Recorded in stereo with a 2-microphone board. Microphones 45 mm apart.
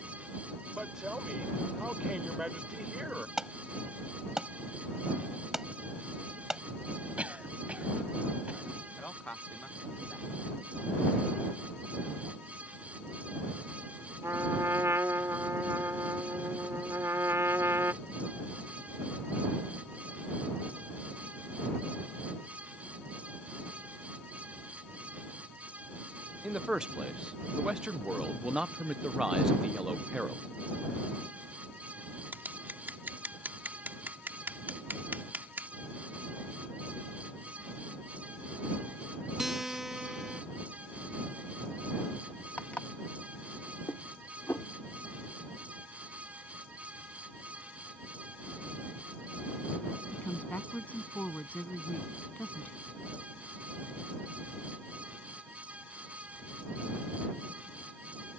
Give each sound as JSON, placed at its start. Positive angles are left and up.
{"t": 0.8, "sound": "a man speaking", "side_deg": -15}
{"t": 3.4, "sound": "an alarm", "side_deg": -10}
{"t": 7.2, "sound": "a cough", "side_deg": -30}
{"t": 9.0, "sound": "a man speaking", "side_deg": 25}
{"t": 14.2, "sound": "a trumpet", "side_deg": -85}
{"t": 26.4, "sound": "a man speaking", "side_deg": -15}
{"t": 32.3, "sound": "scissors", "side_deg": -45}
{"t": 39.4, "sound": "a guitar", "side_deg": -5}
{"t": 42.6, "sound": "an alarm clock", "side_deg": 30}
{"t": 43.9, "sound": "dishes clattering", "side_deg": 80}
{"t": 50.1, "sound": "a woman speaking", "side_deg": 35}